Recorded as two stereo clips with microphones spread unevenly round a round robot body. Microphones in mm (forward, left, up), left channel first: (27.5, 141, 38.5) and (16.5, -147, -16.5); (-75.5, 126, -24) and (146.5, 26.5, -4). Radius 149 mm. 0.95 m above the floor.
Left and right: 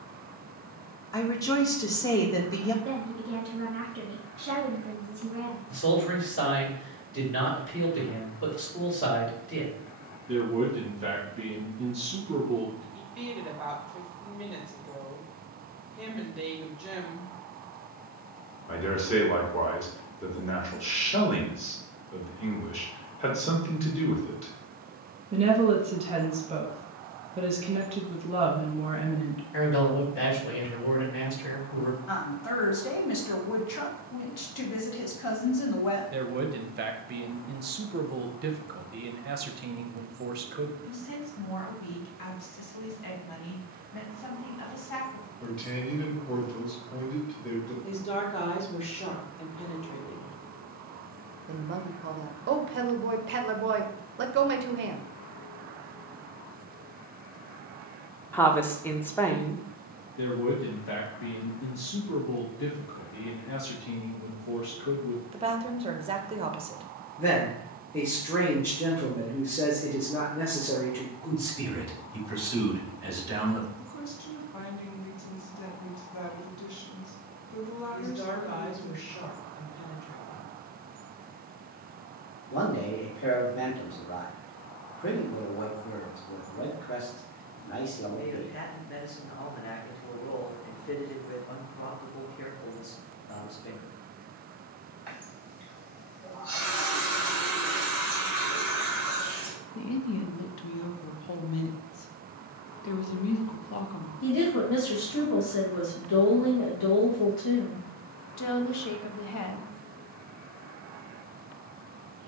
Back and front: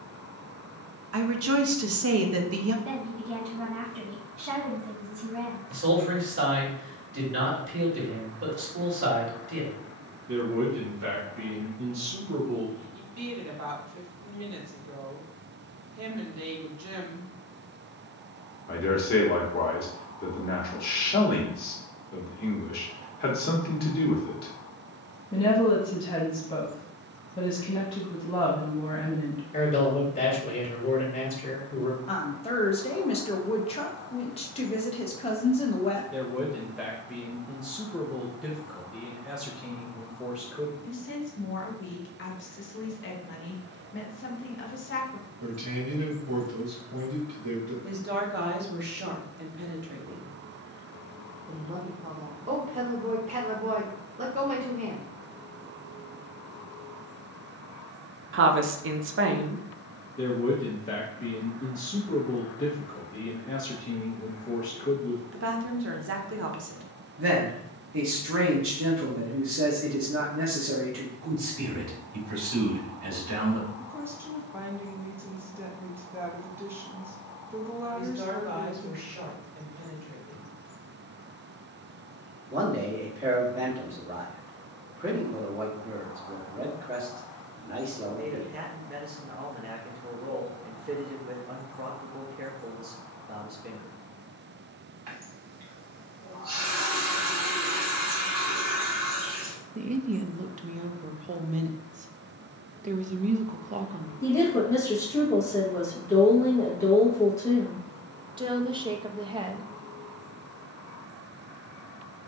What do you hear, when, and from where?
1.1 s a woman speaking: 5° left, 0.8 m
2.9 s a woman speaking: 40° right, 1.3 m
5.7 s a man speaking: 20° left, 2.5 m
10.3 s a man speaking: 30° right, 1.3 m
12.9 s a woman speaking: 10° right, 1.3 m
18.7 s a man speaking: 160° left, 1.0 m
25.3 s a woman speaking: 145° right, 0.9 m
29.5 s a man speaking: 100° left, 1.7 m
32.1 s a woman speaking: 100° left, 1.1 m
36.1 s a man speaking: 115° right, 0.6 m
40.8 s a woman speaking: 115° left, 1.2 m
45.4 s a man speaking: straight ahead, 2.5 m
47.8 s a woman speaking: 15° left, 1.2 m
51.5 s a woman speaking: 85° right, 0.5 m
58.3 s a woman speaking: 5° right, 0.6 m
60.2 s a man speaking: 100° left, 1.1 m
65.3 s a woman speaking: 45° right, 0.7 m
67.2 s a man speaking: straight ahead, 0.9 m
71.2 s a man speaking: 15° right, 2 m
73.8 s a woman speaking: 60° left, 1.3 m
77.9 s a woman speaking: 30° left, 2 m
82.5 s a man speaking: 40° left, 1.5 m
88.1 s a man speaking: 30° left, 1.0 m
95.1 s a running tap: straight ahead, 1.9 m
99.8 s a woman speaking: 40° left, 0.6 m
104.2 s a woman speaking: 80° left, 1.1 m
108.4 s a woman speaking: 50° left, 0.7 m